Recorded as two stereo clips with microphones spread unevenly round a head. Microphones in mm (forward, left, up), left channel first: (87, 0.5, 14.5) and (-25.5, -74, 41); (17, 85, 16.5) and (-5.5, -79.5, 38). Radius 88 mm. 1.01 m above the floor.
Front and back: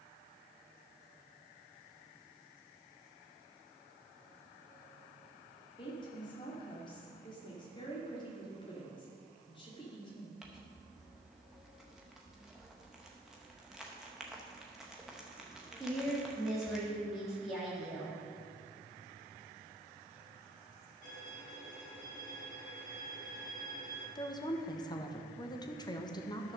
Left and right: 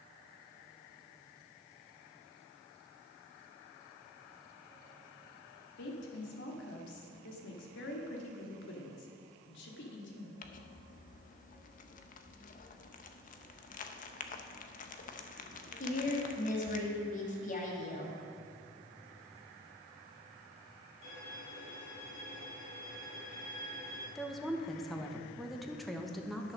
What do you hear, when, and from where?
5.8 s a woman speaking: 95° left, 1.8 m
10.4 s crumpling: 125° left, 0.7 m
15.8 s a woman speaking: 120° left, 2.5 m
21.0 s a violin: 70° left, 4.5 m
24.1 s a woman speaking: straight ahead, 1.1 m